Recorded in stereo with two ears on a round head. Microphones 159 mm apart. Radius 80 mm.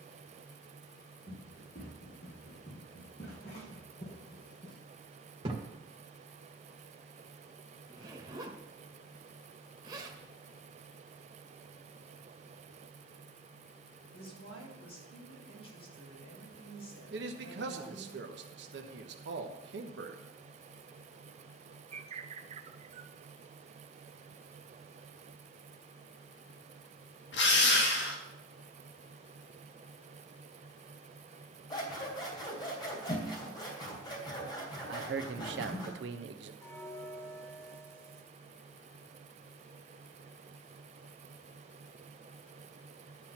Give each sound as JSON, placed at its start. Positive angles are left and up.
{"t": 1.3, "sound": "running footsteps", "side_deg": 50, "distance_m": 6.0}
{"t": 5.4, "sound": "a thud", "side_deg": -30, "distance_m": 1.6}
{"t": 7.9, "sound": "a zipper", "side_deg": -25, "distance_m": 1.7}
{"t": 14.1, "sound": "a woman speaking", "side_deg": 35, "distance_m": 6.5}
{"t": 17.1, "sound": "a man speaking", "side_deg": -70, "distance_m": 1.1}
{"t": 21.9, "sound": "a bird", "side_deg": -35, "distance_m": 0.5}
{"t": 27.3, "sound": "a drill", "side_deg": 70, "distance_m": 1.8}
{"t": 31.7, "sound": "scissors", "side_deg": 25, "distance_m": 3.0}
{"t": 34.9, "sound": "a man speaking", "side_deg": -65, "distance_m": 0.8}
{"t": 36.6, "sound": "a bell", "side_deg": 15, "distance_m": 1.3}